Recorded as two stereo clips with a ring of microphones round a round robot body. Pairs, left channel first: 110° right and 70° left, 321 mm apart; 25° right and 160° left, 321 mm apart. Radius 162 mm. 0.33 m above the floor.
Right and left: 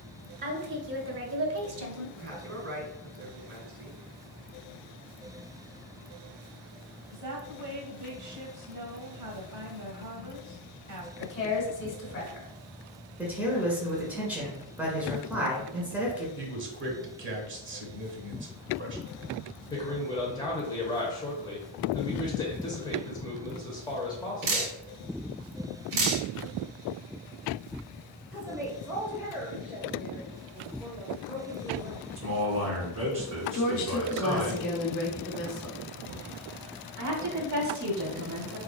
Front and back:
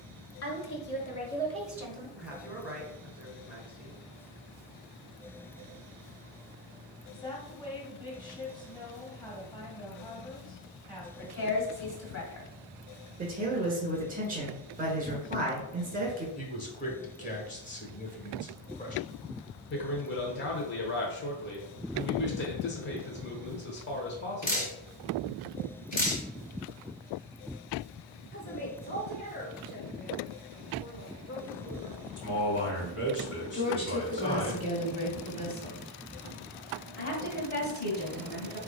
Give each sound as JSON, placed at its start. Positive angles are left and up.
{"t": 0.4, "sound": "a woman speaking", "azimuth_deg": 10, "distance_m": 1.3}
{"t": 2.2, "sound": "a man speaking", "azimuth_deg": 75, "distance_m": 1.5}
{"t": 7.1, "sound": "a woman speaking", "azimuth_deg": 50, "distance_m": 1.8}
{"t": 11.2, "sound": "a woman speaking", "azimuth_deg": -60, "distance_m": 1.7}
{"t": 13.2, "sound": "a man speaking", "azimuth_deg": 145, "distance_m": 1.2}
{"t": 16.4, "sound": "a man speaking", "azimuth_deg": 30, "distance_m": 1.2}
{"t": 19.7, "sound": "a man speaking", "azimuth_deg": -45, "distance_m": 0.9}
{"t": 24.4, "sound": "dripping", "azimuth_deg": 40, "distance_m": 1.8}
{"t": 28.3, "sound": "a woman speaking", "azimuth_deg": -15, "distance_m": 0.9}
{"t": 32.2, "sound": "a man speaking", "azimuth_deg": 20, "distance_m": 2.0}
{"t": 33.5, "sound": "a woman speaking", "azimuth_deg": -80, "distance_m": 1.6}
{"t": 37.0, "sound": "a woman speaking", "azimuth_deg": 35, "distance_m": 1.7}